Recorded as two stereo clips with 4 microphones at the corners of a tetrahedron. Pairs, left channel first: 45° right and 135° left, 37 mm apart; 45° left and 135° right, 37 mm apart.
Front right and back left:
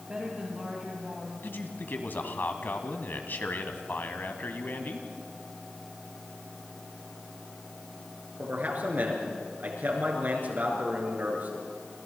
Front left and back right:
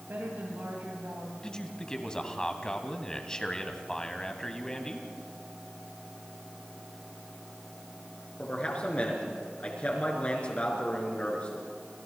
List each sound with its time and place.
0.1 s a woman speaking: 160° right, 9.5 m
1.4 s a man speaking: 25° right, 2.5 m
8.4 s a man speaking: 100° left, 6.5 m